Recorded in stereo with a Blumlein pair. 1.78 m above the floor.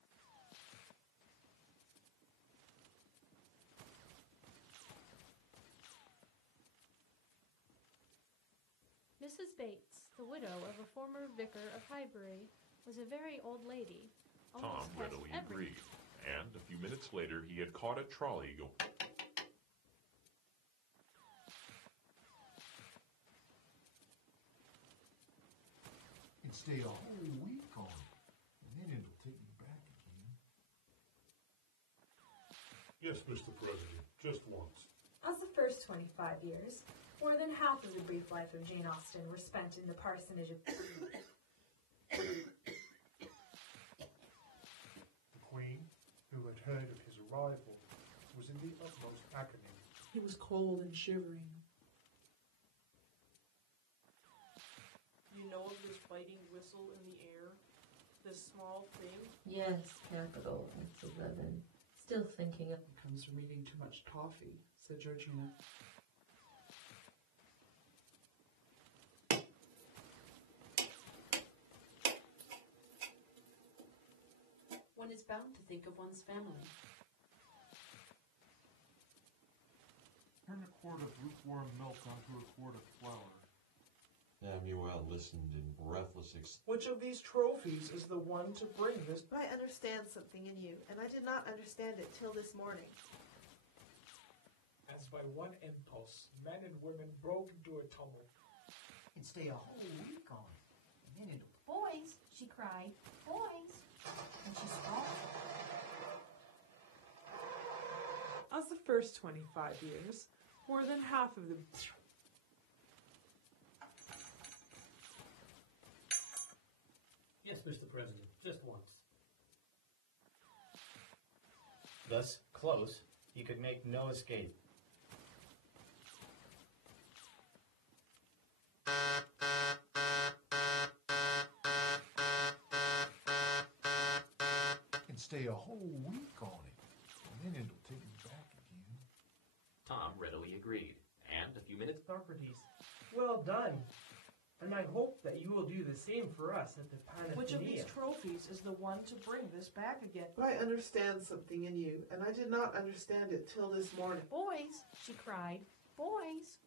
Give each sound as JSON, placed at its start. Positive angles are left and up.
{"t": 9.2, "sound": "a woman speaking", "azimuth_deg": 15, "distance_m": 0.5}
{"t": 14.6, "sound": "a man speaking", "azimuth_deg": -20, "distance_m": 0.5}
{"t": 18.8, "sound": "tapping", "azimuth_deg": 45, "distance_m": 0.8}
{"t": 26.4, "sound": "a man speaking", "azimuth_deg": 50, "distance_m": 0.9}
{"t": 33.0, "sound": "a man speaking", "azimuth_deg": -65, "distance_m": 0.8}
{"t": 35.2, "sound": "a woman speaking", "azimuth_deg": 65, "distance_m": 0.8}
{"t": 40.7, "sound": "a cough", "azimuth_deg": -40, "distance_m": 0.8}
{"t": 45.3, "sound": "a man speaking", "azimuth_deg": -55, "distance_m": 0.8}
{"t": 50.1, "sound": "a woman speaking", "azimuth_deg": -55, "distance_m": 0.6}
{"t": 55.3, "sound": "a woman speaking", "azimuth_deg": -45, "distance_m": 0.7}
{"t": 59.5, "sound": "a woman speaking", "azimuth_deg": -55, "distance_m": 1.0}
{"t": 62.9, "sound": "a woman speaking", "azimuth_deg": -65, "distance_m": 0.8}
{"t": 69.3, "sound": "chopping", "azimuth_deg": -50, "distance_m": 0.6}
{"t": 75.0, "sound": "a woman speaking", "azimuth_deg": 65, "distance_m": 0.8}
{"t": 80.5, "sound": "a man speaking", "azimuth_deg": -15, "distance_m": 0.7}
{"t": 84.4, "sound": "a man speaking", "azimuth_deg": -60, "distance_m": 0.9}
{"t": 86.7, "sound": "a woman speaking", "azimuth_deg": -55, "distance_m": 0.9}
{"t": 89.3, "sound": "a woman speaking", "azimuth_deg": 50, "distance_m": 0.6}
{"t": 94.9, "sound": "a man speaking", "azimuth_deg": 55, "distance_m": 0.7}
{"t": 99.2, "sound": "a man speaking", "azimuth_deg": 50, "distance_m": 0.8}
{"t": 101.7, "sound": "a woman speaking", "azimuth_deg": -55, "distance_m": 1.0}
{"t": 104.0, "sound": "sawing", "azimuth_deg": -60, "distance_m": 0.9}
{"t": 108.5, "sound": "a woman speaking", "azimuth_deg": -45, "distance_m": 0.5}
{"t": 111.7, "sound": "a gunshot", "azimuth_deg": -60, "distance_m": 0.7}
{"t": 113.8, "sound": "a doorbell", "azimuth_deg": -20, "distance_m": 0.6}
{"t": 117.4, "sound": "a man speaking", "azimuth_deg": 70, "distance_m": 0.9}
{"t": 122.1, "sound": "a man speaking", "azimuth_deg": -55, "distance_m": 0.8}
{"t": 128.9, "sound": "an alarm", "azimuth_deg": 15, "distance_m": 0.5}
{"t": 135.1, "sound": "a man speaking", "azimuth_deg": 5, "distance_m": 0.6}
{"t": 139.9, "sound": "a man speaking", "azimuth_deg": 60, "distance_m": 0.6}
{"t": 142.1, "sound": "a man speaking", "azimuth_deg": -45, "distance_m": 0.8}
{"t": 147.3, "sound": "a woman speaking", "azimuth_deg": -40, "distance_m": 0.8}
{"t": 150.4, "sound": "a woman speaking", "azimuth_deg": -55, "distance_m": 0.7}
{"t": 154.3, "sound": "a woman speaking", "azimuth_deg": 20, "distance_m": 0.5}